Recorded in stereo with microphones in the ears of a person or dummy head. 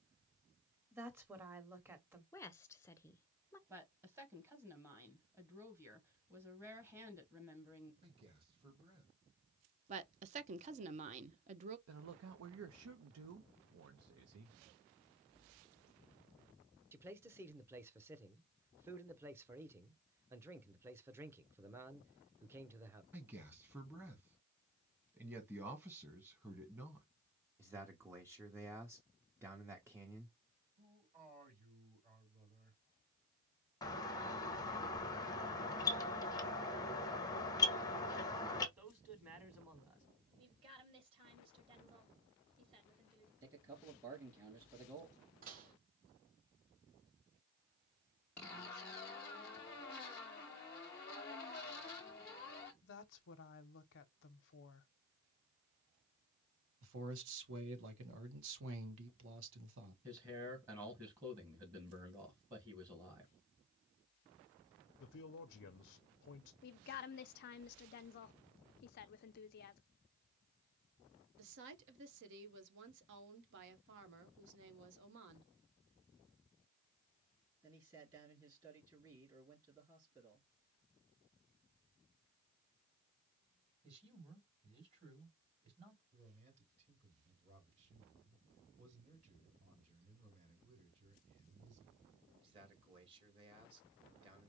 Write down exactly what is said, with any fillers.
That's what I look at the west, said he. But a second cousin of mine, a drovier, was a rare hand at remembering... I gasped for breath. But a second cousin of mine, a dro... Better look out where you're shooting to, warned Stacey. She placed a seat in the place for sitting, food in the place for eating, and drink in the place for drinking for the man who came to the house. I gasped for breath, and yet the officers heard it not. Is that a glacier, they asked, down in that canyon? Who are you, our lover? Those stood matters among us. We've got him this time, Mister Denzel, he said with a dude. Take a couple of bargain counters for the gold. That's what I look at them for. The forest swayed like an ardent swain deep lost in thought. His hair and all his clothing had been burned off, but he was alive. The theologians point... We've got him this time, Mister Denzel, he said with enthusiasm. The site of the city was once owned by a farmer whose name was Oman. Then he sat down in his study to read or went to the hospital. His humor, it is true, is not the romantic temperament of Robert Schumann, was nurtured upon German romantic literature and music. Is that a glacier, they asked, down in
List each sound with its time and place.
0.9 s a woman speaking: 15° right (ahead or behind), 1.0 m
2.3 s a woman speaking: 15° left (ahead or behind), 0.6 m
3.7 s a woman speaking: 15° right (ahead or behind), 1.4 m
8.0 s a man speaking: 30° right (ahead or behind), 1.6 m
9.9 s a woman speaking: 40° right (ahead or behind), 0.6 m
11.9 s a man speaking: 80° right, 0.6 m
16.9 s a man speaking: 15° right (ahead or behind), 0.7 m
23.1 s a man speaking: 10° right (ahead or behind), 1.4 m
27.6 s a man speaking: 15° right (ahead or behind), 0.8 m
30.8 s a man speaking: 45° right (ahead or behind), 3.5 m
33.8 s a doorbell: 15° left (ahead or behind), 0.8 m
38.8 s a man speaking: 15° right (ahead or behind), 1.2 m
40.4 s a woman speaking: 30° right (ahead or behind), 2.5 m
43.4 s a man speaking: 20° right (ahead or behind), 3 m
45.4 s dishes clattering: 45° right (ahead or behind), 1.6 m
48.4 s a zipper: 10° left (ahead or behind), 0.8 m
52.8 s a woman speaking: 65° left (ahead or behind), 0.7 m
56.8 s a man speaking: 70° right (ahead or behind), 1.6 m
60.0 s a man speaking: 20° right (ahead or behind), 1.8 m
65.0 s a man speaking: 70° left (ahead or behind), 0.6 m
66.6 s a woman speaking: 55° left (ahead or behind), 0.5 m
71.4 s a woman speaking: 70° right (ahead or behind), 1.1 m
77.6 s a man speaking: 25° right (ahead or behind), 3 m
83.8 s a man speaking: 35° right (ahead or behind), 3.5 m
86.1 s a man speaking: 45° right (ahead or behind), 3.5 m
92.4 s a man speaking: 30° right (ahead or behind), 1.8 m